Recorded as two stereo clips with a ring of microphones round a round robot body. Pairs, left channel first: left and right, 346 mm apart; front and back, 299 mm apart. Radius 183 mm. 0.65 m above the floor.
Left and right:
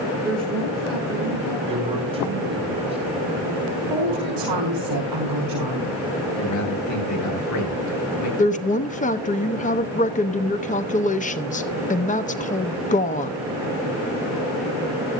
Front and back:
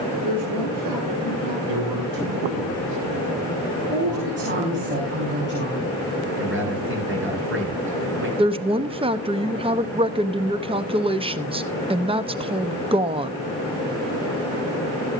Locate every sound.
0.2 s a woman speaking: straight behind, 9.5 m
1.7 s a man speaking: 165° right, 6.5 m
3.9 s a woman speaking: 120° right, 4 m
6.4 s a man speaking: 130° left, 10 m
8.4 s a woman speaking: 130° left, 0.9 m